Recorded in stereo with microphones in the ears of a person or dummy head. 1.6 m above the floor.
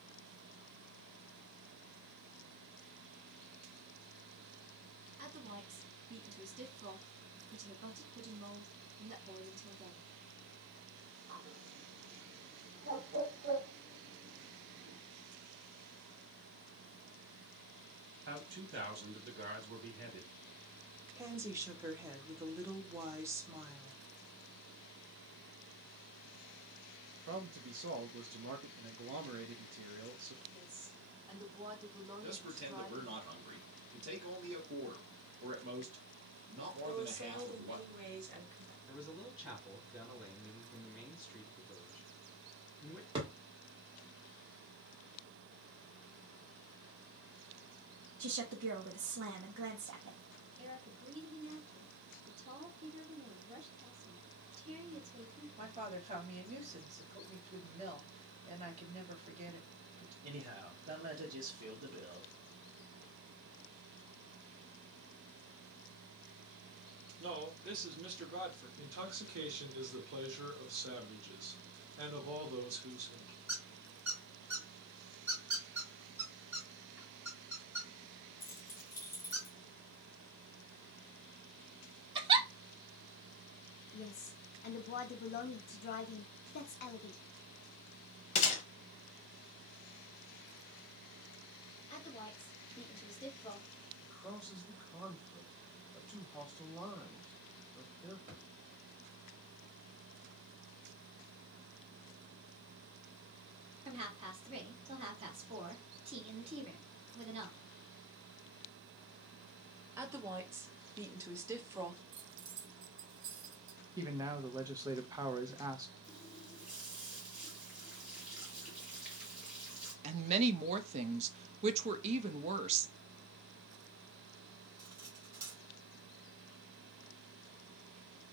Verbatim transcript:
Add the whites, beaten to a stiff froth, put in a buttered pudding mould and let boil until done. About two thousand of the guards were beheaded. Pansy shook her head with a little wise smile. The problem to be solved was to market an agglomerated material so... Yes, and the Bois de Boulogne... Just pretend that we're not hungry, and take only a quarter, or at most, not more than a half of what... There was a little chapel down a lane leading from the main street of the village. In which... She shut the bureau with a slam and glanced at him. Eric agreed he napped. The tall figure of a man rushed past him, tearing its apron. My father found me a nuisance and put me through the mill, and I could never forget it. Anyhow, that letter just filled the bill. No, this is Mister Godfrey. Intoxication is the pleasure of savages, and of all those who sin. Yes, and the Bois de Boulogne to drive in. That's elegant. Add the whites, beaten to a stiff froth. Crosses the conflict of two hostile lines. That's perfect. From half past three till half past four, tea in the tea room, with an up. Add the whites, beaten to a stiff froth. Even now, the legislative power is asked. And many more things, which were even worse.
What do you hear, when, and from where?
5.2 s a woman speaking: 60° right (ahead or behind), 2 m
11.3 s a bird: 70° right (ahead or behind), 1.5 m
18.2 s a man speaking: 55° right (ahead or behind), 2.0 m
21.2 s a woman speaking: 10° right (ahead or behind), 0.9 m
27.3 s a man speaking: 85° right, 0.6 m
30.4 s a woman speaking: 35° right (ahead or behind), 1.3 m
32.2 s a man speaking: 55° right (ahead or behind), 1.2 m
36.8 s a woman speaking: 55° right (ahead or behind), 1.8 m
38.9 s a man speaking: 5° right (ahead or behind), 1.8 m
43.1 s a thud: 25° right (ahead or behind), 1.7 m
48.2 s a woman speaking: 70° right (ahead or behind), 0.8 m
50.6 s a woman speaking: 45° right (ahead or behind), 1.5 m
55.6 s a woman speaking: 35° right (ahead or behind), 1.6 m
60.2 s a man speaking: 65° right (ahead or behind), 1.3 m
67.2 s a man speaking: 65° right (ahead or behind), 1.7 m
68.8 s a man speaking: 65° right (ahead or behind), 1.2 m
73.5 s a squeak: 5° right (ahead or behind), 1.9 m
78.4 s keys jangling: 25° left (ahead or behind), 0.8 m
82.2 s a giggle: 25° right (ahead or behind), 0.6 m
83.9 s a woman speaking: 45° left (ahead or behind), 0.8 m
88.3 s a gunshot: 40° left (ahead or behind), 0.8 m
91.9 s a woman speaking: 25° left (ahead or behind), 0.9 m
94.0 s a man speaking: centre (ahead or behind), 1.0 m
98.3 s a thud: 40° right (ahead or behind), 1.9 m
103.8 s a woman speaking: 30° right (ahead or behind), 1.4 m
110.0 s a woman speaking: 15° right (ahead or behind), 0.7 m
112.1 s keys jangling: 45° right (ahead or behind), 1.6 m
114.0 s a man speaking: 20° right (ahead or behind), 0.5 m
116.0 s a running tap: centre (ahead or behind), 1.6 m
120.0 s a woman speaking: 35° right (ahead or behind), 0.5 m
124.8 s cutlery clinking: 10° right (ahead or behind), 1.3 m